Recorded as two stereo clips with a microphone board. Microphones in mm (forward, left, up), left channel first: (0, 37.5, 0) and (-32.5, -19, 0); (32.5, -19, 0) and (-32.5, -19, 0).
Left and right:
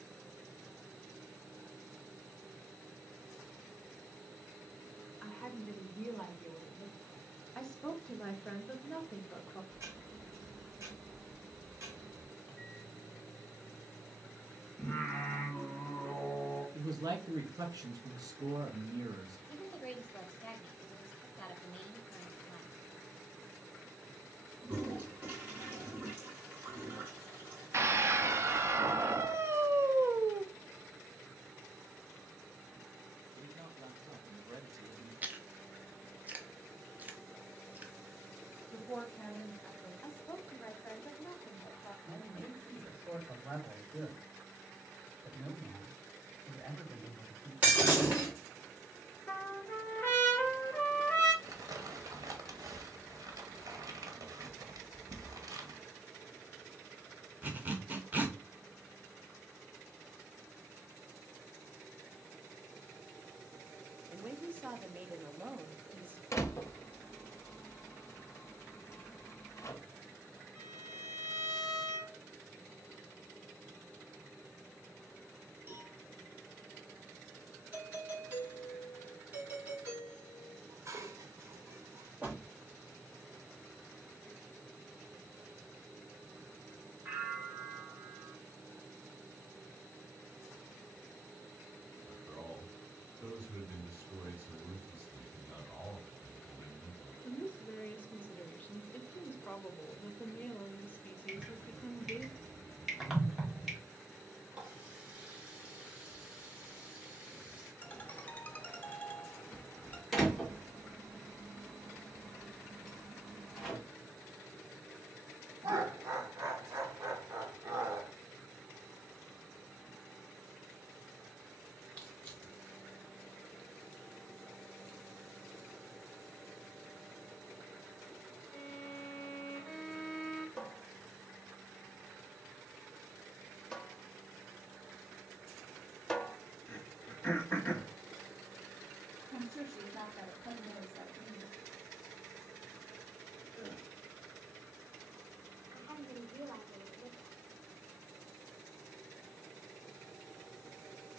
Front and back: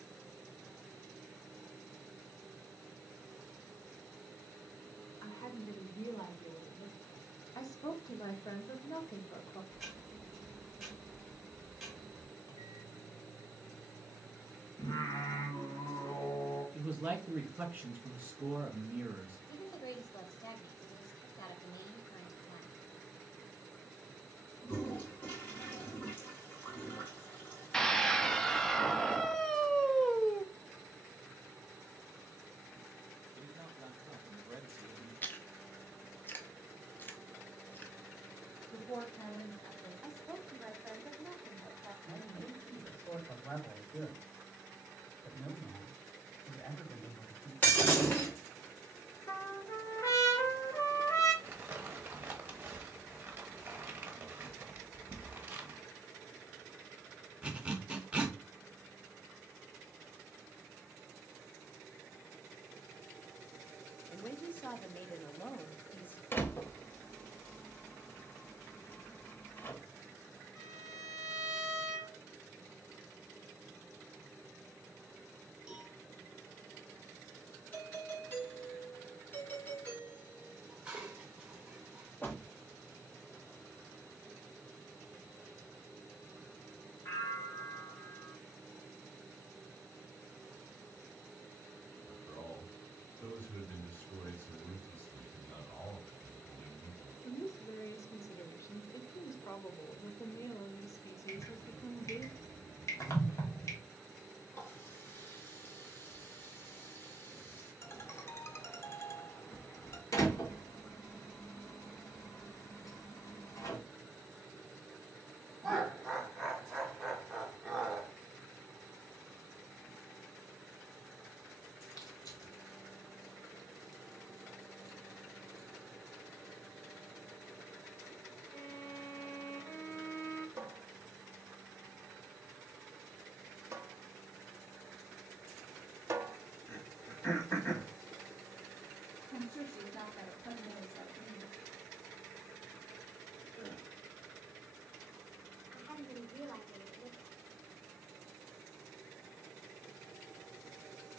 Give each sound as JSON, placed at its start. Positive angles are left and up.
{"t": 5.2, "sound": "a woman speaking", "azimuth_deg": -20, "distance_m": 1.7}
{"t": 7.5, "sound": "a woman speaking", "azimuth_deg": -20, "distance_m": 1.0}
{"t": 9.7, "sound": "ticking", "azimuth_deg": -95, "distance_m": 2.0}
{"t": 12.4, "sound": "a microwave", "azimuth_deg": 0, "distance_m": 1.0}
{"t": 14.8, "sound": "singing", "azimuth_deg": -10, "distance_m": 1.6}
{"t": 16.7, "sound": "a man speaking", "azimuth_deg": -115, "distance_m": 1.8}
{"t": 19.5, "sound": "a woman speaking", "azimuth_deg": -5, "distance_m": 1.4}
{"t": 24.6, "sound": "a toilet flushing", "azimuth_deg": -65, "distance_m": 3.0}
{"t": 27.7, "sound": "a scream", "azimuth_deg": -80, "distance_m": 0.5}
{"t": 33.4, "sound": "a man speaking", "azimuth_deg": -125, "distance_m": 1.2}
{"t": 35.2, "sound": "chewing", "azimuth_deg": -60, "distance_m": 0.6}
{"t": 38.7, "sound": "a woman speaking", "azimuth_deg": -10, "distance_m": 1.6}
{"t": 40.0, "sound": "a woman speaking", "azimuth_deg": 100, "distance_m": 0.7}
{"t": 42.0, "sound": "a man speaking", "azimuth_deg": -60, "distance_m": 3.0}
{"t": 47.6, "sound": "breaking glass", "azimuth_deg": -60, "distance_m": 2.5}
{"t": 49.3, "sound": "a trumpet", "azimuth_deg": 5, "distance_m": 1.9}
{"t": 51.4, "sound": "crumpling", "azimuth_deg": -120, "distance_m": 1.0}
{"t": 57.4, "sound": "a zipper", "azimuth_deg": -130, "distance_m": 0.8}
{"t": 64.1, "sound": "a woman speaking", "azimuth_deg": -60, "distance_m": 0.7}
{"t": 66.3, "sound": "a door slam", "azimuth_deg": 45, "distance_m": 0.6}
{"t": 70.5, "sound": "a violin", "azimuth_deg": -25, "distance_m": 2.5}
{"t": 75.7, "sound": "a cowbell", "azimuth_deg": -120, "distance_m": 1.5}
{"t": 77.7, "sound": "a doorbell", "azimuth_deg": -60, "distance_m": 3.0}
{"t": 80.7, "sound": "dishes clattering", "azimuth_deg": -110, "distance_m": 0.9}
{"t": 82.2, "sound": "a door slam", "azimuth_deg": -55, "distance_m": 2.5}
{"t": 87.0, "sound": "a bell", "azimuth_deg": -50, "distance_m": 1.2}
{"t": 92.1, "sound": "a man speaking", "azimuth_deg": -60, "distance_m": 3.5}
{"t": 97.2, "sound": "a woman speaking", "azimuth_deg": 5, "distance_m": 0.8}
{"t": 101.3, "sound": "dripping", "azimuth_deg": -35, "distance_m": 1.6}
{"t": 104.5, "sound": "a running tap", "azimuth_deg": -50, "distance_m": 1.6}
{"t": 107.8, "sound": "a ringtone", "azimuth_deg": 10, "distance_m": 0.6}
{"t": 110.1, "sound": "a door slam", "azimuth_deg": -30, "distance_m": 1.4}
{"t": 115.6, "sound": "laughter", "azimuth_deg": -85, "distance_m": 1.6}
{"t": 122.0, "sound": "crushing", "azimuth_deg": -10, "distance_m": 1.4}
{"t": 128.5, "sound": "a violin", "azimuth_deg": -30, "distance_m": 2.0}
{"t": 130.6, "sound": "a cupboard door", "azimuth_deg": 140, "distance_m": 0.5}
{"t": 136.7, "sound": "throat clearing", "azimuth_deg": 15, "distance_m": 1.2}
{"t": 139.3, "sound": "a woman speaking", "azimuth_deg": -65, "distance_m": 2.5}
{"t": 143.6, "sound": "a gasp", "azimuth_deg": -40, "distance_m": 1.3}
{"t": 145.7, "sound": "a woman speaking", "azimuth_deg": -95, "distance_m": 1.7}